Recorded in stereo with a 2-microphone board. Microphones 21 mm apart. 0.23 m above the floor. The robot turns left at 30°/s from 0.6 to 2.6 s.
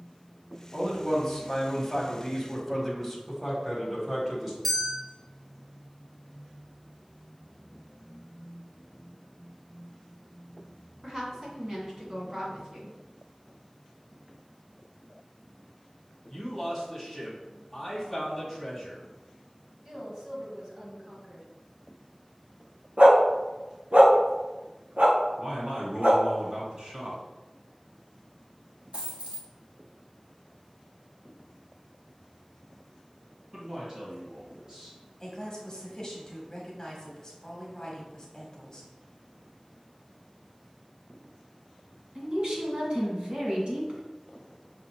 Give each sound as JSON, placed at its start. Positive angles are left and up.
{"t": 0.7, "sound": "a man speaking", "side_deg": 20, "distance_m": 1.1}
{"t": 3.3, "sound": "a man speaking", "side_deg": -15, "distance_m": 1.5}
{"t": 4.6, "sound": "a bell", "side_deg": 5, "distance_m": 1.5}
{"t": 11.0, "sound": "a woman speaking", "side_deg": -30, "distance_m": 1.7}
{"t": 16.3, "sound": "a man speaking", "side_deg": -10, "distance_m": 1.9}
{"t": 19.9, "sound": "a woman speaking", "side_deg": -35, "distance_m": 1.2}
{"t": 23.0, "sound": "a dog barking", "side_deg": -75, "distance_m": 0.8}
{"t": 25.4, "sound": "a man speaking", "side_deg": -50, "distance_m": 2.0}
{"t": 28.9, "sound": "a dropped coin", "side_deg": -65, "distance_m": 1.4}
{"t": 33.5, "sound": "a man speaking", "side_deg": -35, "distance_m": 1.5}
{"t": 35.2, "sound": "a woman speaking", "side_deg": 25, "distance_m": 1.1}
{"t": 42.1, "sound": "a woman speaking", "side_deg": -45, "distance_m": 1.7}